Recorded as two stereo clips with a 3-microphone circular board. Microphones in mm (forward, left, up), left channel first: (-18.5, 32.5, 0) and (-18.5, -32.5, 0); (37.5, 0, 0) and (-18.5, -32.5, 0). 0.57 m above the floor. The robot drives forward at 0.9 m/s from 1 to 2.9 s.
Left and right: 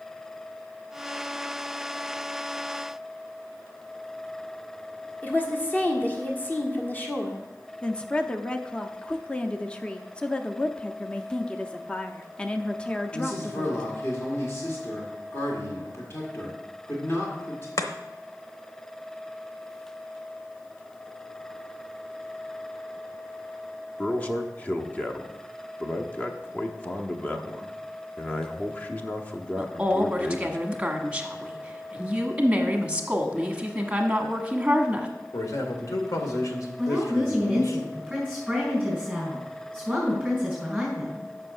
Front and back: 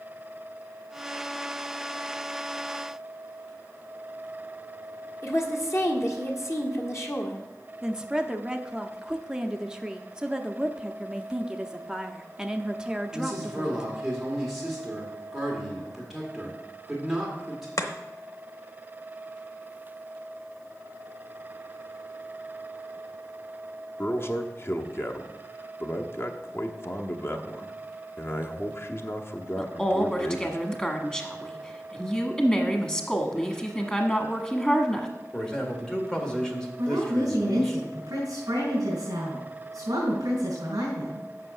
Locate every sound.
5.2 s a woman speaking: 35° left, 1.5 m
7.8 s a woman speaking: 145° left, 0.6 m
13.1 s a man speaking: 125° left, 1.9 m
17.8 s chopping: 60° left, 0.8 m
24.0 s a man speaking: 40° left, 0.9 m
29.6 s a woman speaking: 30° right, 1.2 m
35.3 s a man speaking: 110° left, 1.6 m
36.8 s a woman speaking: straight behind, 4.5 m